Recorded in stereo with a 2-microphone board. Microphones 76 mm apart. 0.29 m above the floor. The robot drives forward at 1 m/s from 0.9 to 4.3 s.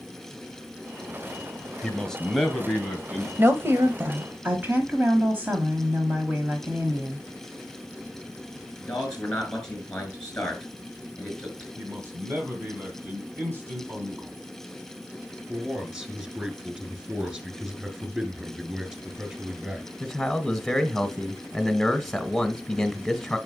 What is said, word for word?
He must never be lifted. No fear of that. I've tramped around all summer and know my way like an Indian. The dogs were not much inclined to start, and it took... He must never be left an instant on the go. For once, he was grateful to the forest because it had forbidden him to glance perpetually back. The child was very healthy, and the nurse at once began to discharge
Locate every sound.
1.8 s a man speaking: 10° left (ahead or behind), 0.9 m; by 3.3 s 5° left (ahead or behind), 1.9 m
3.4 s a woman speaking: 35° right (ahead or behind), 1.1 m; by 7.3 s 25° right (ahead or behind), 1.4 m
8.8 s a man speaking: 15° left (ahead or behind), 5 m
11.8 s a man speaking: 35° right (ahead or behind), 1.5 m
15.5 s a man speaking: 15° right (ahead or behind), 2.5 m
20.0 s a man speaking: centre (ahead or behind), 1.2 m